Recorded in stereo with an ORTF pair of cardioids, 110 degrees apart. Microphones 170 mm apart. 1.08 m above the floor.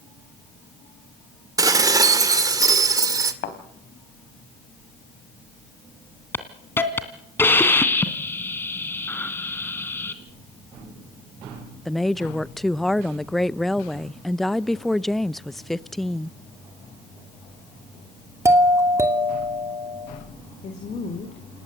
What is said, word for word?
The Major worked too hard on the great railway and died before James was fifteen. Is moved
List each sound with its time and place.
1.6 s dishes clattering: 20° right, 2 m
3.4 s a thud: 65° left, 3.5 m
6.3 s a hiss: 15° left, 2.5 m
11.8 s a woman speaking: straight ahead, 0.6 m
18.4 s a doorbell: 15° right, 3 m
20.6 s a woman speaking: 45° left, 4 m